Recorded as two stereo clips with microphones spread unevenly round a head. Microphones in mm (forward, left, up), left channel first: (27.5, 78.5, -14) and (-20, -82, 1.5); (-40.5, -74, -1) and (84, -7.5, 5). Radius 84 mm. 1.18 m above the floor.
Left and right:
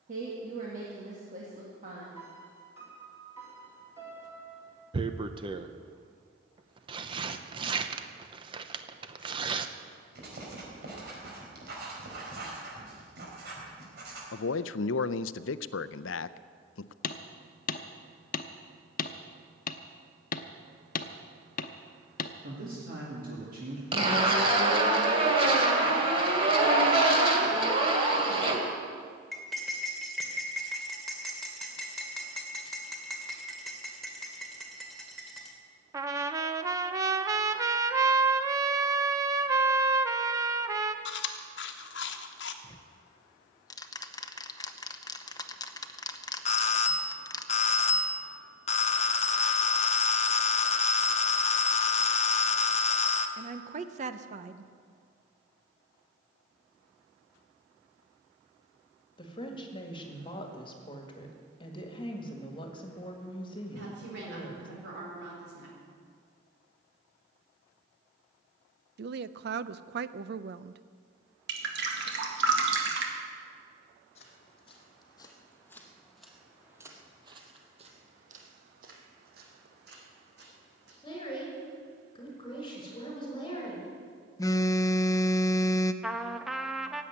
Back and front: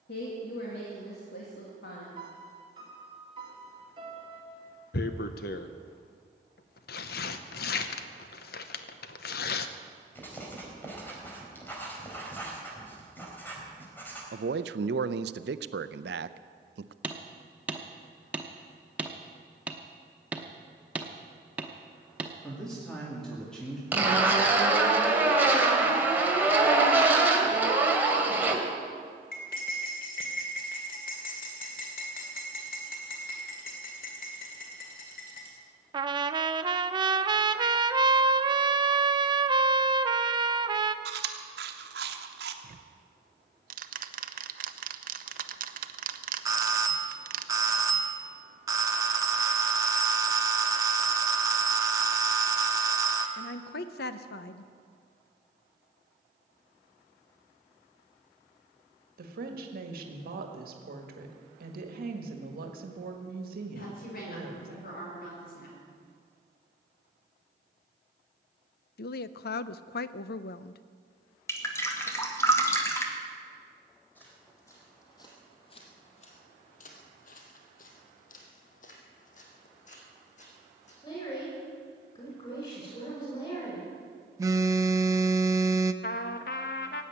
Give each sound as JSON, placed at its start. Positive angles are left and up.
{"t": 0.1, "sound": "a woman speaking", "azimuth_deg": -155, "distance_m": 2.5}
{"t": 2.2, "sound": "a piano", "azimuth_deg": -30, "distance_m": 3.5}
{"t": 4.9, "sound": "tearing paper", "azimuth_deg": -170, "distance_m": 0.7}
{"t": 10.2, "sound": "writing", "azimuth_deg": -75, "distance_m": 4.0}
{"t": 14.3, "sound": "a man speaking", "azimuth_deg": 55, "distance_m": 0.5}
{"t": 17.0, "sound": "hammering", "azimuth_deg": 105, "distance_m": 0.8}
{"t": 22.4, "sound": "a man speaking", "azimuth_deg": -65, "distance_m": 2.5}
{"t": 23.9, "sound": "a zipper", "azimuth_deg": -50, "distance_m": 2.5}
{"t": 29.3, "sound": "cutlery clinking", "azimuth_deg": 165, "distance_m": 2.0}
{"t": 35.9, "sound": "a trumpet", "azimuth_deg": -30, "distance_m": 0.7}
{"t": 41.0, "sound": "chewing", "azimuth_deg": 55, "distance_m": 1.0}
{"t": 42.6, "sound": "ticking", "azimuth_deg": 10, "distance_m": 0.8}
{"t": 46.5, "sound": "a doorbell", "azimuth_deg": 95, "distance_m": 0.8}
{"t": 53.4, "sound": "a woman speaking", "azimuth_deg": -160, "distance_m": 0.7}
{"t": 59.2, "sound": "a woman speaking", "azimuth_deg": 10, "distance_m": 1.8}
{"t": 63.8, "sound": "a woman speaking", "azimuth_deg": -135, "distance_m": 4.5}
{"t": 69.0, "sound": "a woman speaking", "azimuth_deg": -140, "distance_m": 0.5}
{"t": 71.5, "sound": "dripping", "azimuth_deg": -80, "distance_m": 2.0}
{"t": 74.2, "sound": "footsteps", "azimuth_deg": 125, "distance_m": 2.5}
{"t": 81.0, "sound": "a woman speaking", "azimuth_deg": 140, "distance_m": 5.0}
{"t": 84.4, "sound": "a phone buzzing", "azimuth_deg": 20, "distance_m": 0.5}
{"t": 86.0, "sound": "a trumpet", "azimuth_deg": 165, "distance_m": 0.7}